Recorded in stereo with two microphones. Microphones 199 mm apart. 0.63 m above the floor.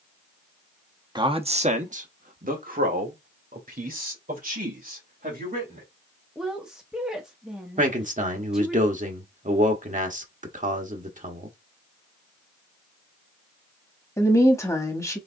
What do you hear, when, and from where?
1.1 s a man speaking: 20° right (ahead or behind), 0.7 m; by 5.9 s 45° right (ahead or behind), 3.5 m
6.3 s a woman speaking: 5° right (ahead or behind), 1.0 m
7.8 s a man speaking: 40° right (ahead or behind), 1.1 m
14.2 s a woman speaking: 15° left (ahead or behind), 1.3 m